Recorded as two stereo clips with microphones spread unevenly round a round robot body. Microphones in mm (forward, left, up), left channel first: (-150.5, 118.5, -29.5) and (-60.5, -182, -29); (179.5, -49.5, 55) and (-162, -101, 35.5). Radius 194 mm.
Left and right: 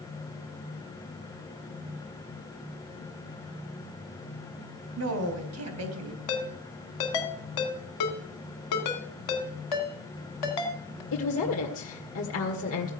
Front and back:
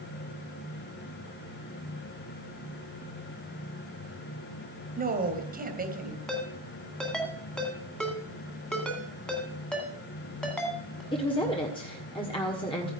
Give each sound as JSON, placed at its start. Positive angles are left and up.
{"t": 5.0, "sound": "a woman speaking", "azimuth_deg": -110, "distance_m": 3.0}
{"t": 6.3, "sound": "a ringtone", "azimuth_deg": 95, "distance_m": 1.7}
{"t": 11.1, "sound": "a woman speaking", "azimuth_deg": 85, "distance_m": 1.5}